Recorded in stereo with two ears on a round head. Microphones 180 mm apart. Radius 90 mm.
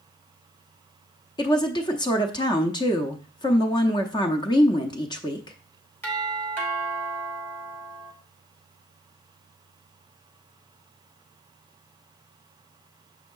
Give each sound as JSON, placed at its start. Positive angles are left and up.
{"t": 1.4, "sound": "a woman speaking", "side_deg": 20, "distance_m": 0.7}
{"t": 6.0, "sound": "a doorbell", "side_deg": 10, "distance_m": 2.5}